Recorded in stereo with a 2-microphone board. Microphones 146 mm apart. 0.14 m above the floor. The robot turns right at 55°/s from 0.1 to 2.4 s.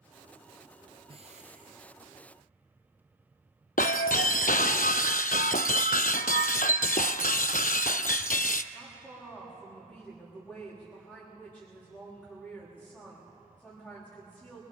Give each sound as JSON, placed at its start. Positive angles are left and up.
{"t": 1.1, "sound": "breathing", "azimuth_deg": -140, "distance_m": 1.5}
{"t": 3.8, "sound": "breaking glass", "side_deg": 75, "distance_m": 0.6}
{"t": 8.7, "sound": "a woman speaking", "side_deg": 10, "distance_m": 9.5}